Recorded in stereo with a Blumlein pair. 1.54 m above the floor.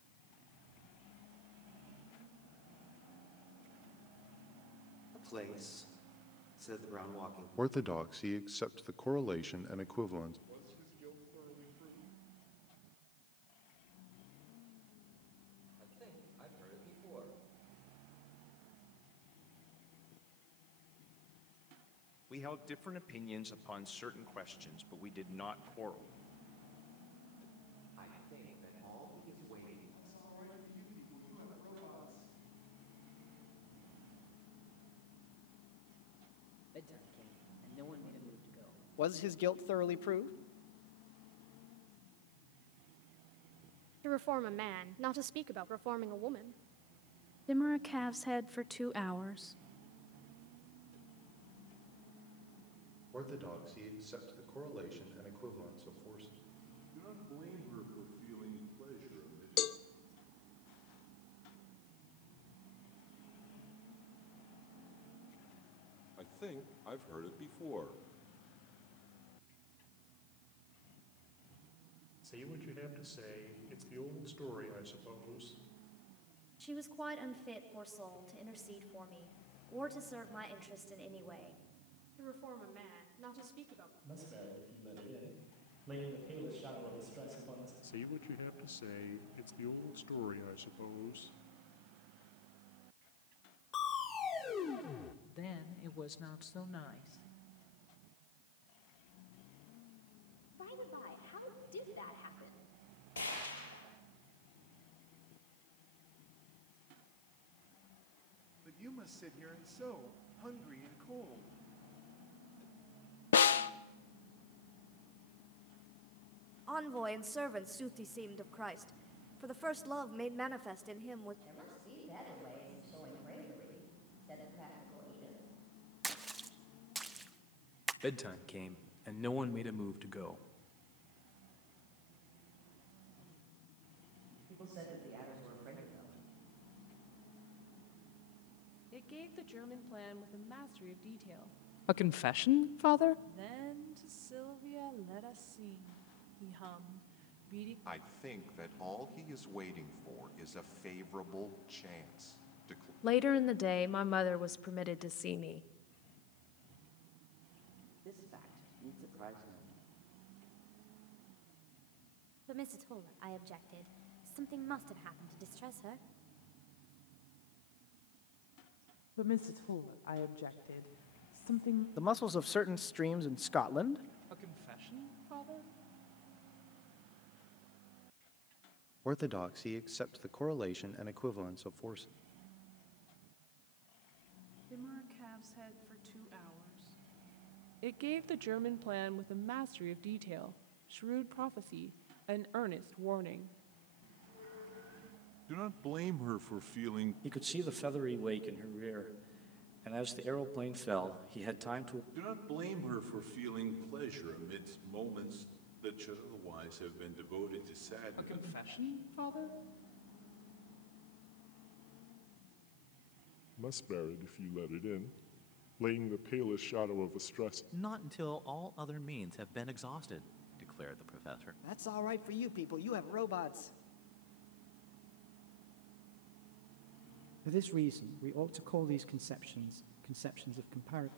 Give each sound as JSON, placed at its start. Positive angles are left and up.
{"t": 5.1, "sound": "a man speaking", "azimuth_deg": 10, "distance_m": 4.5}
{"t": 7.6, "sound": "a man speaking", "azimuth_deg": 5, "distance_m": 1.1}
{"t": 10.5, "sound": "a man speaking", "azimuth_deg": -55, "distance_m": 6.0}
{"t": 15.8, "sound": "a man speaking", "azimuth_deg": -20, "distance_m": 9.0}
{"t": 22.3, "sound": "a man speaking", "azimuth_deg": 20, "distance_m": 1.6}
{"t": 28.0, "sound": "a man speaking", "azimuth_deg": -55, "distance_m": 5.5}
{"t": 29.9, "sound": "a man speaking", "azimuth_deg": 45, "distance_m": 9.5}
{"t": 36.7, "sound": "a man speaking", "azimuth_deg": 35, "distance_m": 2.5}
{"t": 39.0, "sound": "a man speaking", "azimuth_deg": 50, "distance_m": 0.8}
{"t": 44.0, "sound": "a woman speaking", "azimuth_deg": -45, "distance_m": 0.7}
{"t": 47.5, "sound": "a woman speaking", "azimuth_deg": 0, "distance_m": 0.8}
{"t": 53.1, "sound": "a man speaking", "azimuth_deg": -5, "distance_m": 7.5}
{"t": 56.9, "sound": "a man speaking", "azimuth_deg": -40, "distance_m": 5.0}
{"t": 59.6, "sound": "a cowbell", "azimuth_deg": 35, "distance_m": 0.7}
{"t": 66.2, "sound": "a man speaking", "azimuth_deg": 15, "distance_m": 2.0}
{"t": 72.2, "sound": "a man speaking", "azimuth_deg": 5, "distance_m": 6.0}
{"t": 76.6, "sound": "a woman speaking", "azimuth_deg": -5, "distance_m": 4.0}
{"t": 82.2, "sound": "a woman speaking", "azimuth_deg": -35, "distance_m": 3.5}
{"t": 84.0, "sound": "a man speaking", "azimuth_deg": -20, "distance_m": 9.0}
{"t": 87.8, "sound": "a man speaking", "azimuth_deg": 65, "distance_m": 1.0}
{"t": 93.7, "sound": "crushing", "azimuth_deg": 25, "distance_m": 1.4}
{"t": 95.2, "sound": "a woman speaking", "azimuth_deg": 35, "distance_m": 2.0}
{"t": 100.5, "sound": "a woman speaking", "azimuth_deg": 65, "distance_m": 4.0}
{"t": 103.2, "sound": "a gunshot", "azimuth_deg": 65, "distance_m": 6.0}
{"t": 108.7, "sound": "a man speaking", "azimuth_deg": -5, "distance_m": 3.0}
{"t": 113.3, "sound": "a snare drum", "azimuth_deg": 65, "distance_m": 0.6}
{"t": 116.7, "sound": "a woman speaking", "azimuth_deg": -5, "distance_m": 1.6}
{"t": 121.5, "sound": "a woman speaking", "azimuth_deg": 5, "distance_m": 7.5}
{"t": 126.0, "sound": "a splash", "azimuth_deg": -10, "distance_m": 1.4}
{"t": 128.0, "sound": "a man speaking", "azimuth_deg": 10, "distance_m": 1.5}
{"t": 134.5, "sound": "a man speaking", "azimuth_deg": -40, "distance_m": 7.0}
{"t": 138.9, "sound": "a woman speaking", "azimuth_deg": 15, "distance_m": 2.5}
{"t": 141.9, "sound": "a woman speaking", "azimuth_deg": 45, "distance_m": 0.5}
{"t": 143.3, "sound": "a woman speaking", "azimuth_deg": -40, "distance_m": 1.5}
{"t": 147.8, "sound": "a man speaking", "azimuth_deg": 10, "distance_m": 2.5}
{"t": 153.0, "sound": "a woman speaking", "azimuth_deg": 35, "distance_m": 1.2}
{"t": 158.1, "sound": "a man speaking", "azimuth_deg": -40, "distance_m": 3.0}
{"t": 162.5, "sound": "a woman speaking", "azimuth_deg": -45, "distance_m": 1.4}
{"t": 169.2, "sound": "a woman speaking", "azimuth_deg": 65, "distance_m": 1.0}
{"t": 172.0, "sound": "a man speaking", "azimuth_deg": 20, "distance_m": 0.7}
{"t": 174.3, "sound": "a woman speaking", "azimuth_deg": -35, "distance_m": 2.0}
{"t": 179.1, "sound": "a man speaking", "azimuth_deg": 0, "distance_m": 0.8}
{"t": 184.7, "sound": "a woman speaking", "azimuth_deg": -20, "distance_m": 3.0}
{"t": 187.8, "sound": "a woman speaking", "azimuth_deg": -50, "distance_m": 0.7}
{"t": 194.0, "sound": "a squeak", "azimuth_deg": -65, "distance_m": 4.5}
{"t": 195.5, "sound": "a man speaking", "azimuth_deg": -35, "distance_m": 0.5}
{"t": 197.2, "sound": "a man speaking", "azimuth_deg": -10, "distance_m": 2.0}
{"t": 202.2, "sound": "a man speaking", "azimuth_deg": -45, "distance_m": 3.5}
{"t": 208.2, "sound": "a woman speaking", "azimuth_deg": 60, "distance_m": 2.5}
{"t": 213.6, "sound": "a man speaking", "azimuth_deg": 35, "distance_m": 0.9}
{"t": 217.7, "sound": "a man speaking", "azimuth_deg": 5, "distance_m": 0.8}
{"t": 221.6, "sound": "a man speaking", "azimuth_deg": 55, "distance_m": 1.0}
{"t": 227.4, "sound": "a man speaking", "azimuth_deg": -55, "distance_m": 0.8}